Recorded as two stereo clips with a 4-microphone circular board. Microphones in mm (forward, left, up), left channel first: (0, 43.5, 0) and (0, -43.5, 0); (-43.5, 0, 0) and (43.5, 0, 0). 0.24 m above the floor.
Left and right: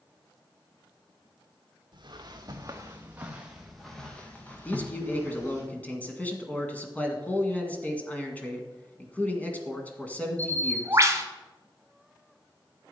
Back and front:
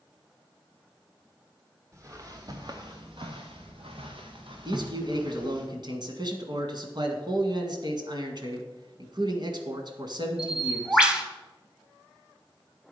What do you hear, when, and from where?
1.9 s footsteps: 55° right, 2.5 m; by 5.7 s 35° left, 3.5 m
4.7 s a man speaking: 20° left, 1.9 m
10.4 s a bird: 75° right, 1.4 m